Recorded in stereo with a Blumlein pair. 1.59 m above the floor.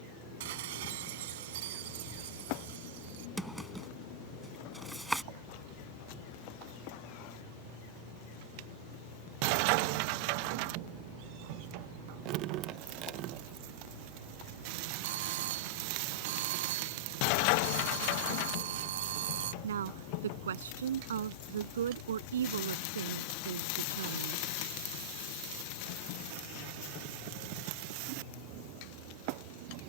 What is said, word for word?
Of the good or evil of things is determined.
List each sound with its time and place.
0.4 s dishes clattering: 55° right
3.4 s a drawer: 5° right
12.2 s dripping: 40° right
15.0 s a doorbell: 55° right
19.6 s a woman speaking: 65° right